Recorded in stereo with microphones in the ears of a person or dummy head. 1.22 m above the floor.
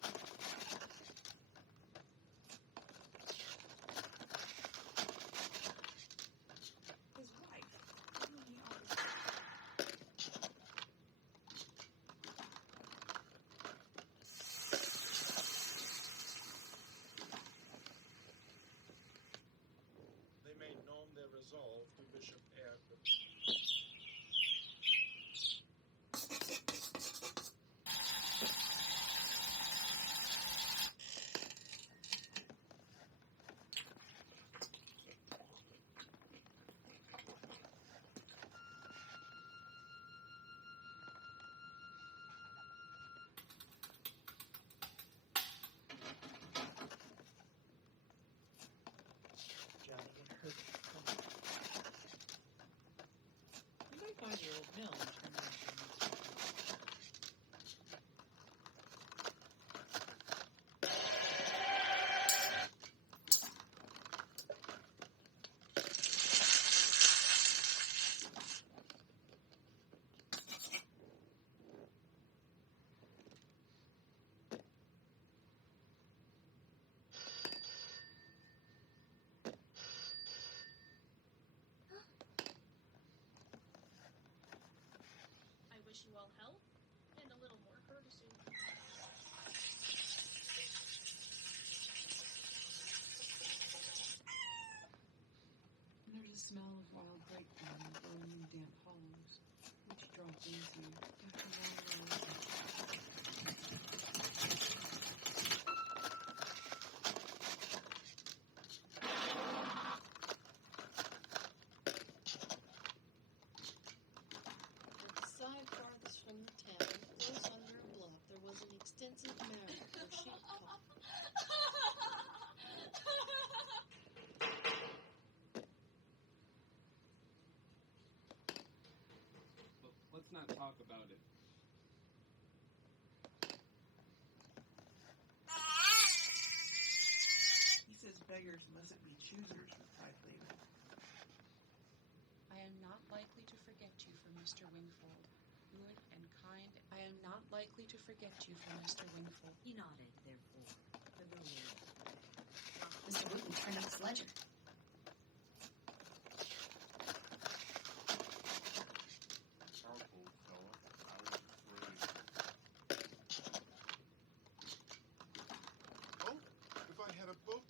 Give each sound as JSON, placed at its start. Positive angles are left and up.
{"t": 7.2, "sound": "a woman speaking", "side_deg": 75, "distance_m": 1.5}
{"t": 9.0, "sound": "a clap", "side_deg": 85, "distance_m": 1.5}
{"t": 14.2, "sound": "frying", "side_deg": 15, "distance_m": 0.8}
{"t": 20.4, "sound": "a man speaking", "side_deg": -60, "distance_m": 0.9}
{"t": 23.1, "sound": "a bird", "side_deg": 75, "distance_m": 1.4}
{"t": 26.1, "sound": "writing", "side_deg": 5, "distance_m": 0.6}
{"t": 27.9, "sound": "boiling", "side_deg": 40, "distance_m": 1.6}
{"t": 31.0, "sound": "a squeak", "side_deg": -60, "distance_m": 0.8}
{"t": 33.7, "sound": "chewing", "side_deg": -5, "distance_m": 0.5}
{"t": 38.5, "sound": "a flute", "side_deg": -5, "distance_m": 1.6}
{"t": 43.4, "sound": "typing on a keyboard", "side_deg": 0, "distance_m": 1.0}
{"t": 45.9, "sound": "a rattle", "side_deg": 5, "distance_m": 1.1}
{"t": 49.8, "sound": "a man speaking", "side_deg": -80, "distance_m": 0.8}
{"t": 53.9, "sound": "a woman speaking", "side_deg": 35, "distance_m": 0.8}
{"t": 60.9, "sound": "a shout", "side_deg": 65, "distance_m": 1.5}
{"t": 62.3, "sound": "a dropped coin", "side_deg": 50, "distance_m": 0.9}
{"t": 64.5, "sound": "crumpling", "side_deg": -45, "distance_m": 0.7}
{"t": 70.3, "sound": "writing", "side_deg": 50, "distance_m": 1.3}
{"t": 77.1, "sound": "a phone ringing", "side_deg": -30, "distance_m": 0.9}
{"t": 81.9, "sound": "a gasp", "side_deg": 45, "distance_m": 0.9}
{"t": 85.7, "sound": "a woman speaking", "side_deg": 5, "distance_m": 1.1}
{"t": 88.5, "sound": "a running tap", "side_deg": -15, "distance_m": 0.7}
{"t": 94.3, "sound": "a cat meowing", "side_deg": -35, "distance_m": 0.7}
{"t": 96.1, "sound": "a woman speaking", "side_deg": 65, "distance_m": 1.3}
{"t": 101.4, "sound": "crumpling", "side_deg": 70, "distance_m": 1.7}
{"t": 105.7, "sound": "a piano", "side_deg": 50, "distance_m": 1.6}
{"t": 109.0, "sound": "an explosion", "side_deg": 0, "distance_m": 0.6}
{"t": 115.0, "sound": "a woman speaking", "side_deg": 40, "distance_m": 0.6}
{"t": 119.7, "sound": "laughter", "side_deg": 65, "distance_m": 1.8}
{"t": 123.9, "sound": "hammering", "side_deg": 45, "distance_m": 0.8}
{"t": 129.8, "sound": "a man speaking", "side_deg": -20, "distance_m": 1.1}
{"t": 135.5, "sound": "a baby crying", "side_deg": 70, "distance_m": 1.6}
{"t": 137.9, "sound": "a woman speaking", "side_deg": 55, "distance_m": 0.8}
{"t": 142.5, "sound": "a woman speaking", "side_deg": -60, "distance_m": 0.7}
{"t": 146.9, "sound": "a woman speaking", "side_deg": -60, "distance_m": 0.7}
{"t": 149.6, "sound": "a woman speaking", "side_deg": 50, "distance_m": 0.8}
{"t": 153.1, "sound": "a woman speaking", "side_deg": 65, "distance_m": 1.8}
{"t": 159.8, "sound": "a man speaking", "side_deg": -45, "distance_m": 0.9}
{"t": 166.2, "sound": "a man speaking", "side_deg": -80, "distance_m": 0.6}